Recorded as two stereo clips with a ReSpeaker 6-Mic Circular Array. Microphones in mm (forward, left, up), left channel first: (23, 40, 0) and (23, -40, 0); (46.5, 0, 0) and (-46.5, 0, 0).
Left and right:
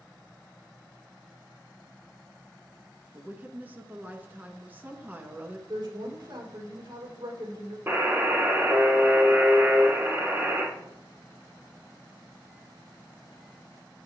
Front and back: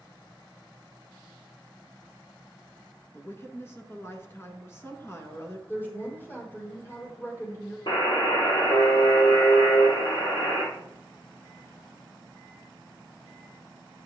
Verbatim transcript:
The wickedness of a lifetime was somehow or other. There's one factor you haven't reckoned in your...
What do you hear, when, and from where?
3.1 s a woman speaking: 35° right, 1.6 m
5.7 s a woman speaking: 65° right, 4.5 m
7.9 s a buzzer: 25° right, 2 m